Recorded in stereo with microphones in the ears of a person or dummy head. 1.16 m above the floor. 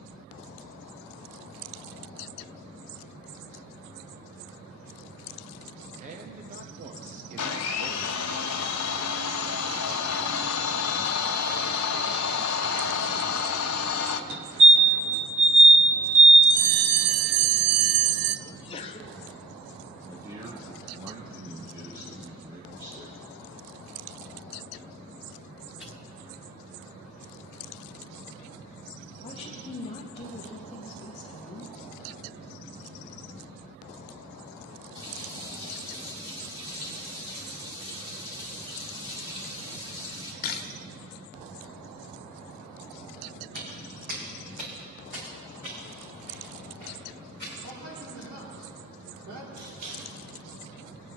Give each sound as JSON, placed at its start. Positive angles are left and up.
{"t": 6.0, "sound": "a man speaking", "side_deg": -40, "distance_m": 0.6}
{"t": 7.4, "sound": "a blender", "side_deg": 85, "distance_m": 0.9}
{"t": 14.3, "sound": "a fire alarm", "side_deg": -55, "distance_m": 1.8}
{"t": 16.5, "sound": "a bell", "side_deg": -70, "distance_m": 0.6}
{"t": 18.4, "sound": "a sneeze", "side_deg": 30, "distance_m": 0.8}
{"t": 20.0, "sound": "a man speaking", "side_deg": -20, "distance_m": 1.0}
{"t": 25.8, "sound": "a pop", "side_deg": 0, "distance_m": 1.3}
{"t": 29.2, "sound": "a woman speaking", "side_deg": 25, "distance_m": 1.3}
{"t": 35.0, "sound": "a running tap", "side_deg": -30, "distance_m": 2.0}
{"t": 40.4, "sound": "a camera shutter", "side_deg": 50, "distance_m": 1.1}
{"t": 43.5, "sound": "footsteps", "side_deg": -55, "distance_m": 3.5}
{"t": 47.6, "sound": "a man speaking", "side_deg": -80, "distance_m": 3.0}
{"t": 49.6, "sound": "scissors", "side_deg": -45, "distance_m": 3.0}